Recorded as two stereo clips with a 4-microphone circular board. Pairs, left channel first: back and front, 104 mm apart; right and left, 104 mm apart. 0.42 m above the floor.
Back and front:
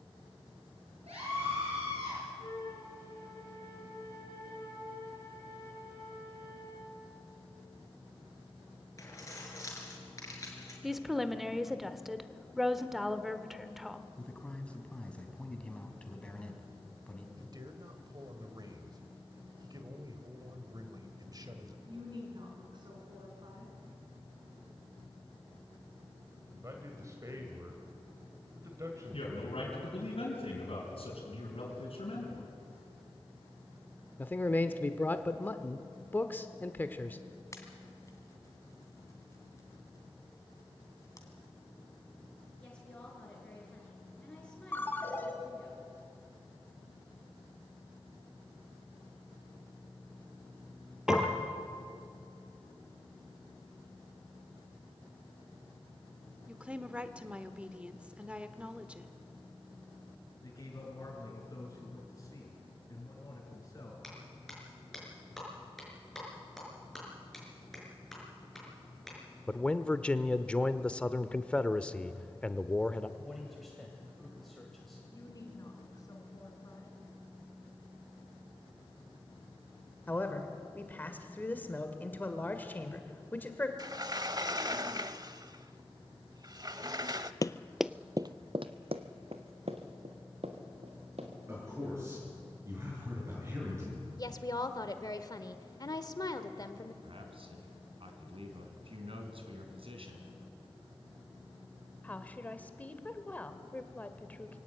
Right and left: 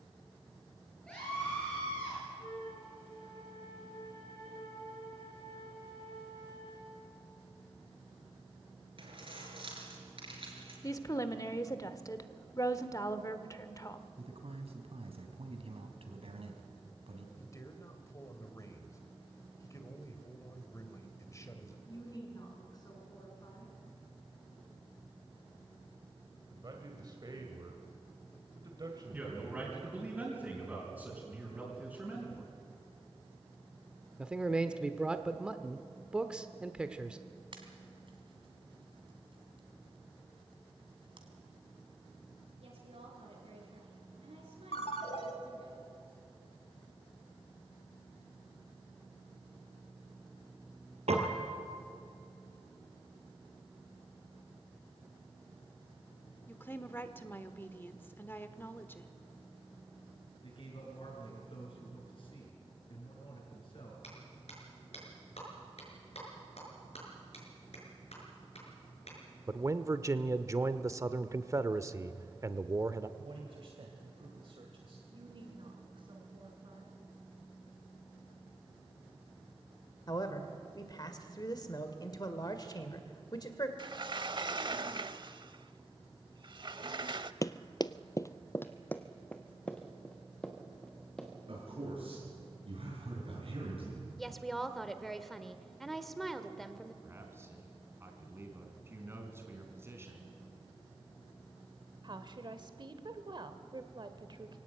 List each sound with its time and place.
1.1 s a scream: 10° right, 8.5 m; by 2.2 s 15° right, 8.5 m
2.4 s a flute: 130° right, 5 m
9.0 s keys jangling: 120° left, 5 m
10.8 s a woman speaking: 85° right, 1.0 m
14.2 s a man speaking: 100° left, 2.5 m
17.4 s a man speaking: 40° right, 2 m
21.9 s a woman speaking: 40° right, 5.5 m
26.5 s a man speaking: 50° left, 2 m
29.1 s a man speaking: 165° left, 4 m
34.2 s a man speaking: 150° left, 0.9 m
37.5 s a pop: 120° left, 2.5 m
42.6 s a woman speaking: 100° left, 5.5 m
44.7 s a ringtone: 110° right, 2.0 m
51.1 s a piano: 85° left, 2.5 m
56.5 s a woman speaking: 60° right, 1.0 m
60.4 s a man speaking: 125° right, 6.5 m
64.0 s a clap: 90° right, 5.5 m
69.5 s a man speaking: 110° left, 0.8 m
73.2 s a man speaking: 90° left, 2 m
75.1 s a woman speaking: 125° left, 4.5 m
80.1 s a man speaking: 115° right, 1.6 m
83.8 s a sliding door: 50° left, 0.7 m
87.4 s running footsteps: 135° right, 0.6 m; by 91.3 s 5° right, 3.5 m
91.5 s a man speaking: 60° left, 6.5 m
94.2 s a woman speaking: 175° right, 1.3 m
97.0 s a man speaking: 25° left, 3 m
102.0 s a woman speaking: 110° left, 1.4 m